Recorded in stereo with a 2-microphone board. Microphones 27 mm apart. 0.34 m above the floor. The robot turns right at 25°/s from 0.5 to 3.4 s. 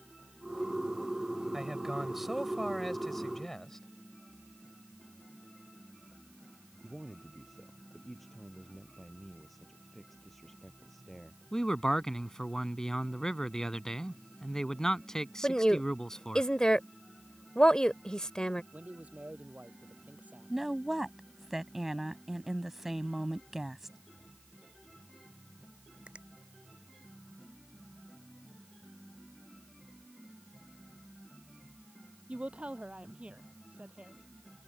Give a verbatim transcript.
I have gone so far as to suggest... You wanted to do so, but each time was met by me with such a fixed, disrespectful stare. We were bargaining for one beyond the river the other day, and they would not take Wouldn't sixty you, rubles for it. Isn't there... Won't you... He stammered. Wendy was married in white with a pink sash. No what? Said Anna, and in the same moment gasped. You will tell her I am here, said Harry.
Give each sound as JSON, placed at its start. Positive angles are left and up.
{"t": 1.5, "sound": "a man speaking", "azimuth_deg": -25}
{"t": 6.8, "sound": "a man speaking", "side_deg": 5}
{"t": 11.5, "sound": "a man speaking", "side_deg": 20}
{"t": 15.4, "sound": "a woman speaking", "side_deg": 30}
{"t": 18.7, "sound": "a man speaking", "side_deg": -80}
{"t": 20.5, "sound": "a woman speaking", "side_deg": -15}
{"t": 26.1, "sound": "a finger snap", "side_deg": -45}
{"t": 32.3, "sound": "a woman speaking", "side_deg": -45}